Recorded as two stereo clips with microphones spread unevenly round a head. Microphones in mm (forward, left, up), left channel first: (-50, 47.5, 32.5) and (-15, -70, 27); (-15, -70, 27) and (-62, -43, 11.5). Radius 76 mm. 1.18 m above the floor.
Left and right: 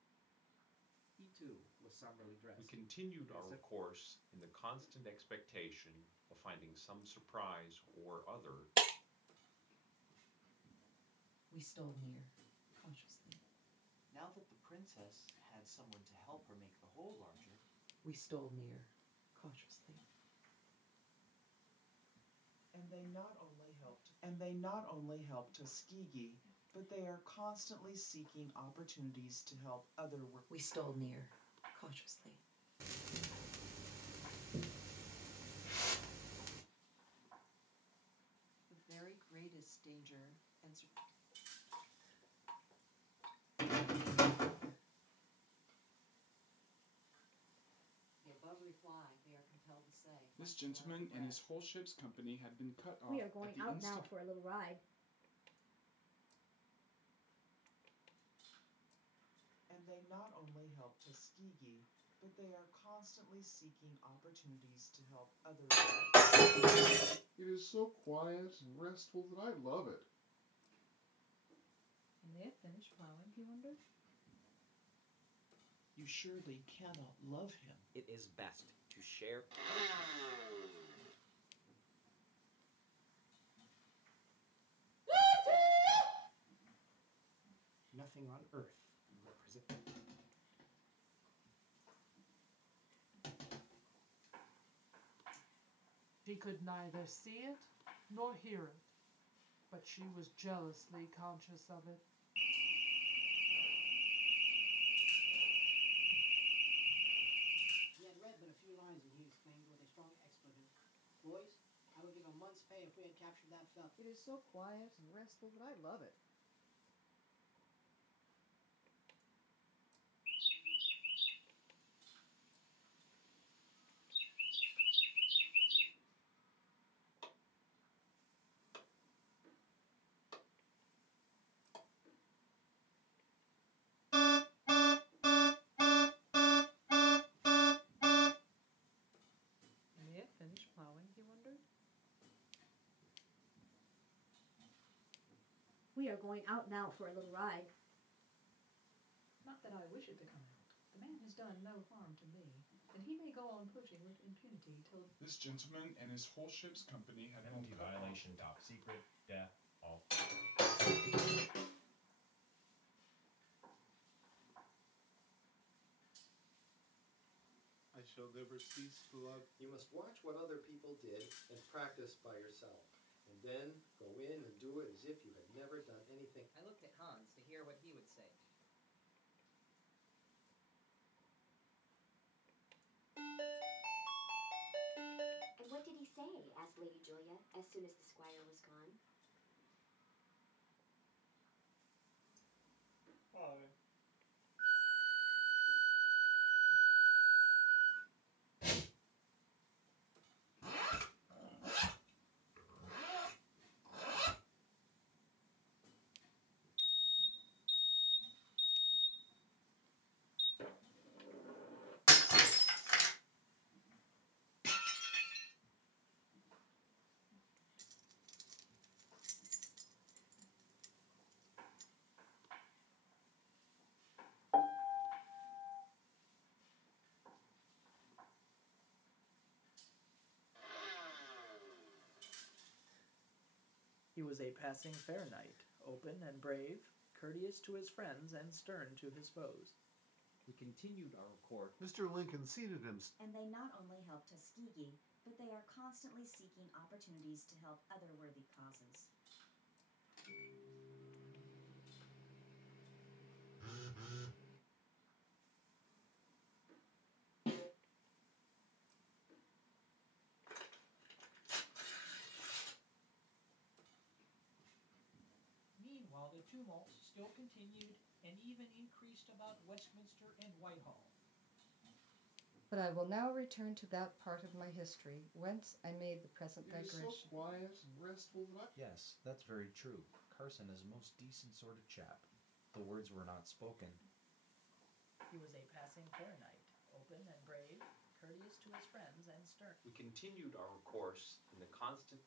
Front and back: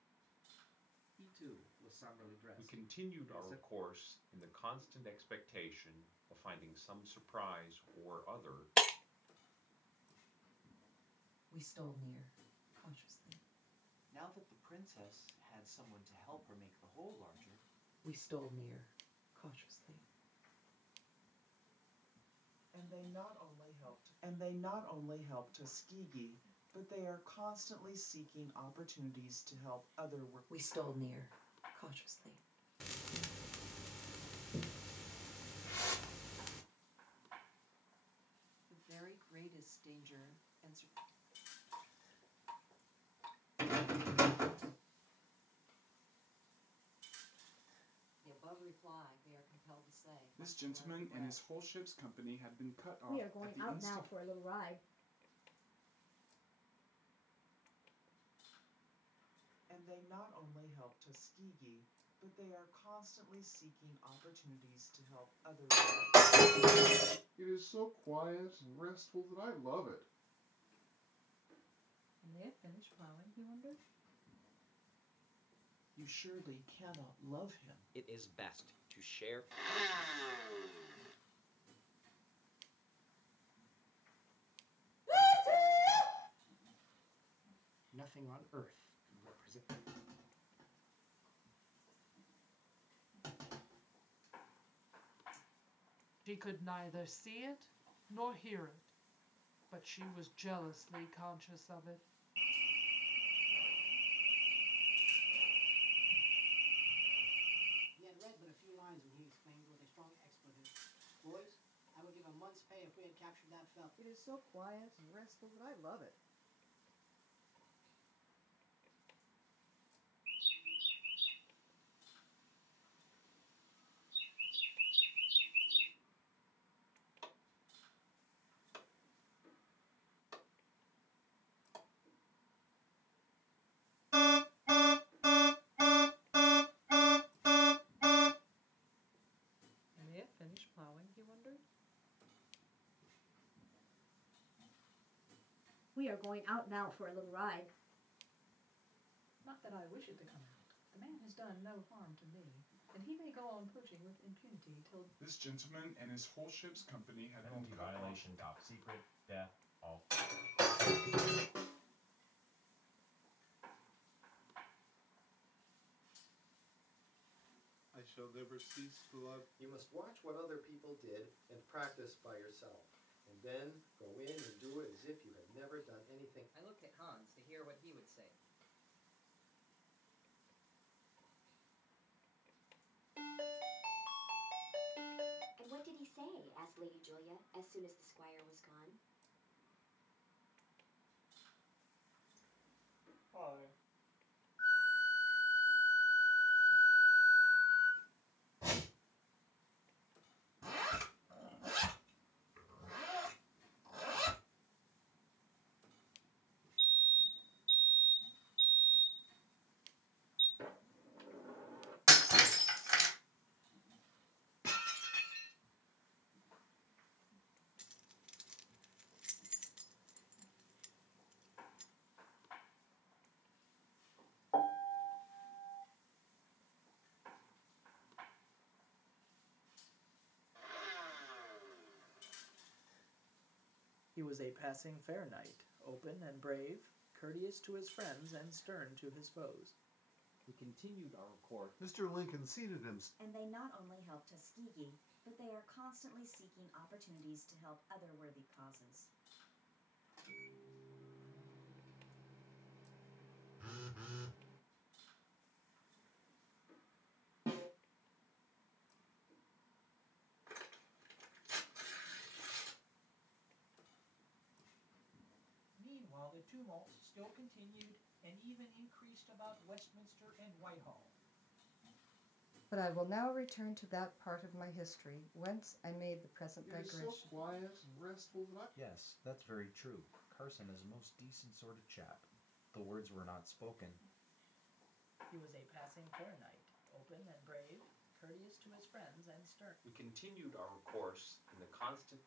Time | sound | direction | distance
1.2 | a man speaking | 150° right | 2.5 m
2.6 | a man speaking | 160° right | 1.5 m
8.8 | breaking glass | 65° right | 0.6 m
11.5 | a woman speaking | 160° left | 1.7 m
14.1 | a man speaking | 160° right | 2 m
18.0 | a woman speaking | 145° right | 0.8 m
22.7 | a woman speaking | 145° left | 1.4 m
24.2 | a woman speaking | 165° left | 1.2 m
30.5 | a woman speaking | 165° right | 1.6 m
32.8 | a thud | 40° right | 0.6 m
35.6 | a whoosh | 35° left | 0.5 m
38.7 | a woman speaking | 170° left | 1.1 m
41.0 | dripping | straight behind | 2.5 m
43.6 | a rattle | 170° left | 1.2 m
48.2 | a woman speaking | straight behind | 2.5 m
50.4 | a man speaking | 155° left | 0.8 m
53.1 | a woman speaking | straight ahead | 0.6 m
59.7 | a woman speaking | 165° left | 1.6 m
65.7 | breaking glass | straight behind | 1.9 m
67.4 | a man speaking | 140° left | 0.9 m
72.2 | a woman speaking | 165° left | 1.1 m
76.0 | a woman speaking | 130° left | 0.9 m
78.0 | a man speaking | 120° right | 0.6 m
79.5 | a blender | 120° right | 0.8 m
85.1 | a scream | 45° right | 0.8 m
87.9 | a man speaking | 140° right | 1.2 m
89.7 | a clunk | 120° left | 0.9 m
96.3 | a woman speaking | 130° right | 1.0 m
102.4 | an alarm | 140° left | 1.3 m
108.0 | a man speaking | 170° left | 2 m
114.0 | a man speaking | 160° left | 0.5 m
120.3 | a bird | 90° left | 1.3 m
127.2 | chopping | 165° left | 2.0 m
134.1 | an alarm | 170° left | 2 m
140.0 | a woman speaking | 150° right | 0.9 m
146.0 | a woman speaking | 145° right | 1.7 m
149.4 | a woman speaking | 170° left | 1.6 m
155.2 | a man speaking | 160° left | 1.6 m
157.4 | a man speaking | 70° left | 1.4 m
160.1 | breaking glass | 140° left | 1.5 m
161.6 | a snare drum | 80° left | 1.2 m
167.9 | a man speaking | 165° right | 1.7 m
169.6 | a man speaking | 170° right | 2 m
176.5 | a man speaking | 160° right | 1.5 m
183.2 | a ringtone | 145° right | 2 m
185.6 | a woman speaking | straight behind | 2 m
192.4 | laughter | 90° left | 1.2 m
194.6 | a flute | 35° right | 0.5 m
198.6 | a whoosh | 85° left | 1.4 m
200.6 | a zipper | 170° left | 2.5 m
206.8 | a fire alarm | 175° left | 2.5 m
210.6 | a sliding door | 135° left | 1.3 m
212.1 | breaking glass | 175° left | 2.5 m
214.6 | dishes clattering | 65° left | 1.1 m
217.8 | keys jangling | 135° right | 0.5 m
224.5 | a piano | 10° left | 0.7 m
230.6 | a blender | 170° right | 2 m
234.2 | a man speaking | straight behind | 0.8 m
240.5 | a man speaking | 115° left | 0.6 m
241.8 | a man speaking | 25° right | 0.6 m
243.2 | a woman speaking | 170° left | 1.2 m
250.1 | a microwave | 105° left | 1.0 m
253.6 | a phone buzzing | 150° right | 2 m
257.5 | a snare drum | 105° left | 1.0 m
260.5 | tearing paper | 175° left | 2 m
265.8 | a man speaking | 150° left | 1.5 m
272.7 | a woman speaking | 40° right | 0.7 m
276.7 | a man speaking | 65° left | 1.4 m
278.8 | a man speaking | 70° right | 0.7 m
285.3 | a man speaking | 155° right | 1.5 m
289.8 | a man speaking | 175° right | 2.0 m